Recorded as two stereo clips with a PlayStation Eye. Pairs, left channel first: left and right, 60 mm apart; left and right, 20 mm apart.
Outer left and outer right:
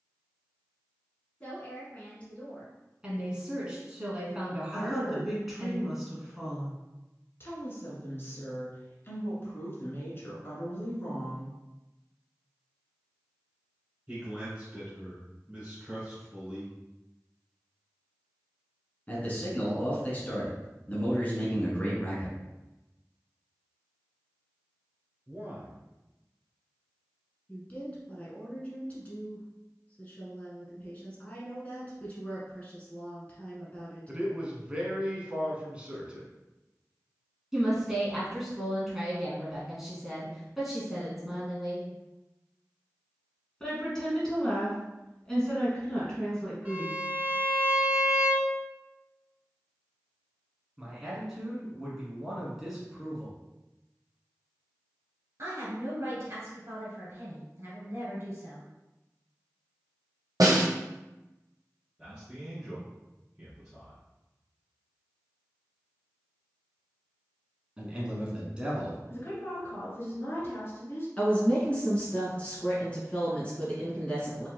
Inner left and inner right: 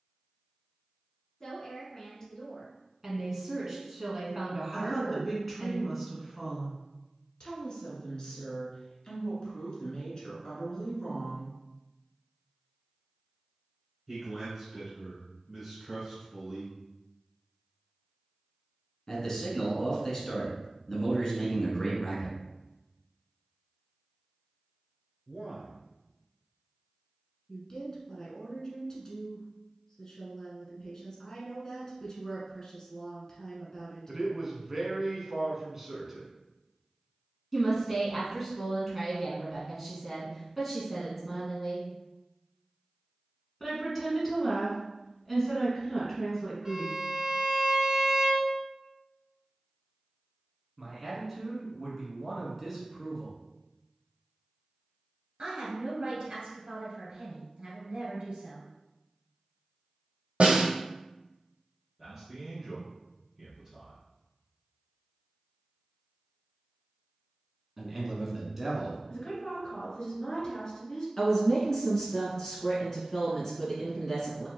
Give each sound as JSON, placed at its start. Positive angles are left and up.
{"t": 1.4, "sound": "a woman speaking", "side_deg": 25, "distance_m": 1.6}
{"t": 3.0, "sound": "a woman speaking", "side_deg": -15, "distance_m": 1.4}
{"t": 4.7, "sound": "a woman speaking", "side_deg": -5, "distance_m": 1.5}
{"t": 7.4, "sound": "a woman speaking", "side_deg": 40, "distance_m": 1.4}
{"t": 14.1, "sound": "a man speaking", "side_deg": -15, "distance_m": 1.9}
{"t": 19.1, "sound": "a man speaking", "side_deg": 25, "distance_m": 1.4}
{"t": 25.3, "sound": "a man speaking", "side_deg": -35, "distance_m": 1.5}
{"t": 27.5, "sound": "a woman speaking", "side_deg": 25, "distance_m": 1.2}
{"t": 34.1, "sound": "a man speaking", "side_deg": -20, "distance_m": 1.0}
{"t": 37.5, "sound": "a woman speaking", "side_deg": -5, "distance_m": 1.2}
{"t": 43.6, "sound": "a woman speaking", "side_deg": 10, "distance_m": 1.7}
{"t": 46.6, "sound": "a violin", "side_deg": -25, "distance_m": 1.2}
{"t": 50.8, "sound": "a man speaking", "side_deg": -5, "distance_m": 1.6}
{"t": 55.4, "sound": "a woman speaking", "side_deg": -45, "distance_m": 1.8}
{"t": 60.4, "sound": "a snare drum", "side_deg": -80, "distance_m": 1.2}
{"t": 62.0, "sound": "a man speaking", "side_deg": -10, "distance_m": 1.9}
{"t": 67.8, "sound": "a man speaking", "side_deg": -15, "distance_m": 1.3}
{"t": 69.1, "sound": "a woman speaking", "side_deg": 40, "distance_m": 1.9}
{"t": 71.2, "sound": "a woman speaking", "side_deg": 20, "distance_m": 1.8}